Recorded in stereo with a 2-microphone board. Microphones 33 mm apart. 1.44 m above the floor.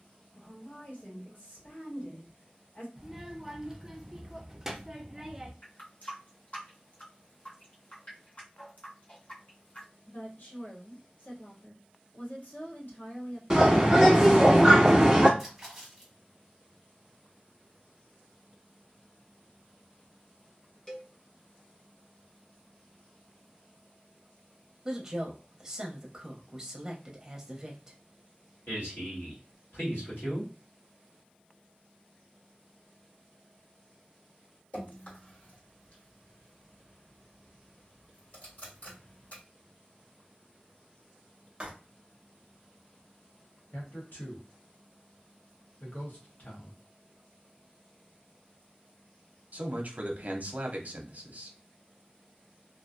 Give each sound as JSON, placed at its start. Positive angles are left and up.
{"t": 0.3, "sound": "a woman speaking", "side_deg": 70, "distance_m": 1.6}
{"t": 3.0, "sound": "a child speaking", "side_deg": -15, "distance_m": 0.5}
{"t": 5.6, "sound": "a running tap", "side_deg": 50, "distance_m": 0.9}
{"t": 10.1, "sound": "a woman speaking", "side_deg": 55, "distance_m": 0.9}
{"t": 13.5, "sound": "a bird", "side_deg": -10, "distance_m": 1.1}
{"t": 15.4, "sound": "a splash", "side_deg": 0, "distance_m": 1.3}
{"t": 20.9, "sound": "a cowbell", "side_deg": 25, "distance_m": 0.6}
{"t": 24.9, "sound": "a woman speaking", "side_deg": -15, "distance_m": 0.7}
{"t": 28.7, "sound": "a man speaking", "side_deg": 75, "distance_m": 1.3}
{"t": 34.7, "sound": "dripping", "side_deg": 50, "distance_m": 1.6}
{"t": 41.6, "sound": "writing", "side_deg": -30, "distance_m": 0.8}
{"t": 43.7, "sound": "a man speaking", "side_deg": 70, "distance_m": 1.0}
{"t": 49.5, "sound": "a man speaking", "side_deg": -50, "distance_m": 0.7}